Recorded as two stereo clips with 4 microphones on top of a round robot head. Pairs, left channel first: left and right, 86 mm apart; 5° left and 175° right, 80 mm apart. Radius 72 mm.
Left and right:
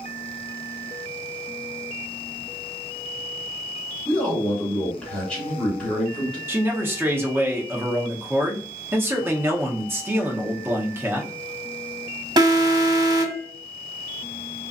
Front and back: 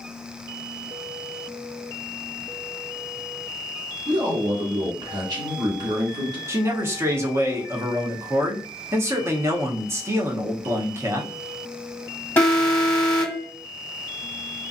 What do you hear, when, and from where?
4.1 s a man speaking: 170° left, 1.8 m
6.5 s a man speaking: 140° right, 0.8 m
12.4 s an alarm: 70° right, 1.3 m